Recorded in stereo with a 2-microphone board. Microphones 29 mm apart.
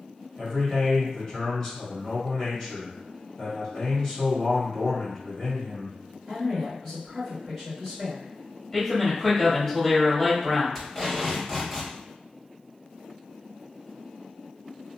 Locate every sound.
0.4 s a man speaking: 20° left (ahead or behind), 1.3 m
6.3 s a woman speaking: 5° left (ahead or behind), 1.2 m
8.7 s a man speaking: 15° left (ahead or behind), 1.2 m
10.8 s tape being pulled: centre (ahead or behind), 1.7 m